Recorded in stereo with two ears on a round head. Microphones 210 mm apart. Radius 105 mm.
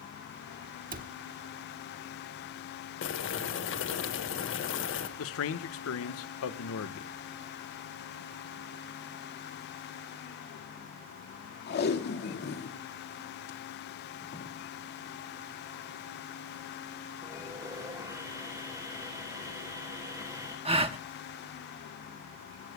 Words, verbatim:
The Strange Experience of the Nordby.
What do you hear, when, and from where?
0.9 s a cupboard door: 35° right (ahead or behind), 1.1 m
3.0 s boiling: 50° left (ahead or behind), 1.7 m
5.2 s a man speaking: 60° left (ahead or behind), 1.2 m
11.7 s tape being pulled: 45° left (ahead or behind), 2 m
17.2 s sawing: 15° right (ahead or behind), 4 m
20.6 s a gasp: 25° right (ahead or behind), 1.1 m